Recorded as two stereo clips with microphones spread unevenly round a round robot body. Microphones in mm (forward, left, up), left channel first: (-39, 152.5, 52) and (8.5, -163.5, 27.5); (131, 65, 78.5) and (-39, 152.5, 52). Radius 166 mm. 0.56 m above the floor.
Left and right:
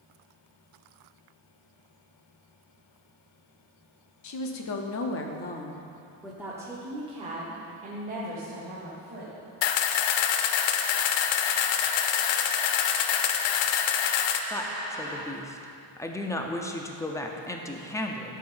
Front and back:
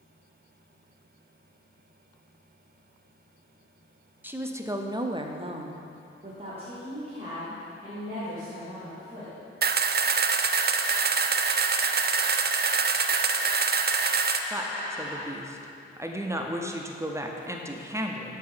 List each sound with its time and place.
4.2 s a woman speaking: 80° left, 1.1 m; by 9.3 s 140° right, 2.5 m
9.6 s a camera shutter: 110° left, 0.6 m
14.5 s a woman speaking: straight behind, 0.6 m